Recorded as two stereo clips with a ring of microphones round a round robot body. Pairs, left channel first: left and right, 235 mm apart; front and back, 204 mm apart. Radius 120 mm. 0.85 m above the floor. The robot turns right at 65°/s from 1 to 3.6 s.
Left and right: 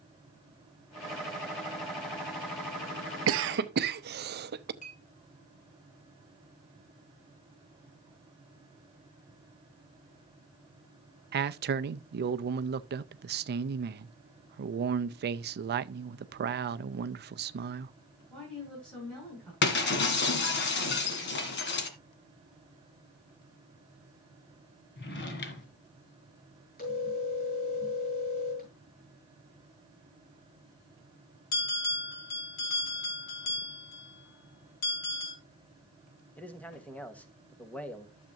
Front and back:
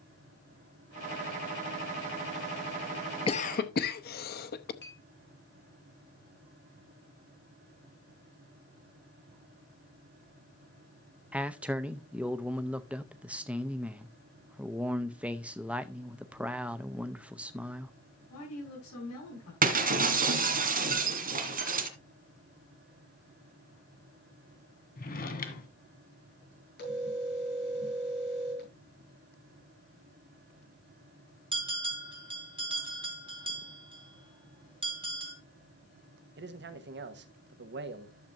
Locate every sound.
3.3 s a cough: 65° right, 0.7 m; by 4.7 s 45° right, 0.7 m
4.8 s a clink: 30° left, 3 m
11.3 s a man speaking: 100° right, 0.5 m
18.3 s a woman speaking: 5° left, 7 m
19.6 s breaking glass: 135° left, 1.7 m
25.0 s a drawer: 45° left, 1.9 m
26.8 s a phone ringing: 35° left, 9 m
31.5 s a bell: 115° left, 3.5 m
36.4 s a man speaking: 175° left, 1.2 m